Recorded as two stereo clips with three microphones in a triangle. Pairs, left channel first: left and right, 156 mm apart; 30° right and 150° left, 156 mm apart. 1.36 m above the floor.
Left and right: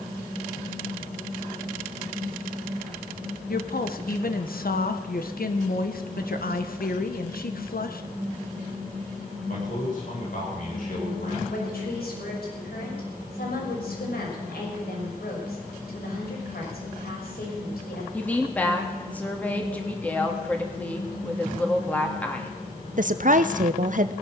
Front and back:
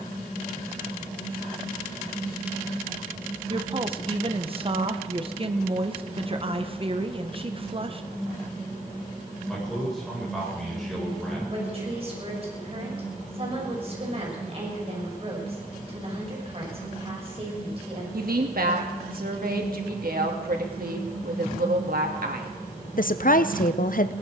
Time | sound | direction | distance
3.5 | a woman speaking | 100° left | 1.2 m
9.5 | a man speaking | 60° left | 7 m
11.5 | a woman speaking | 100° left | 5.5 m
18.1 | a woman speaking | 170° left | 2.5 m
23.0 | a woman speaking | 55° right | 0.8 m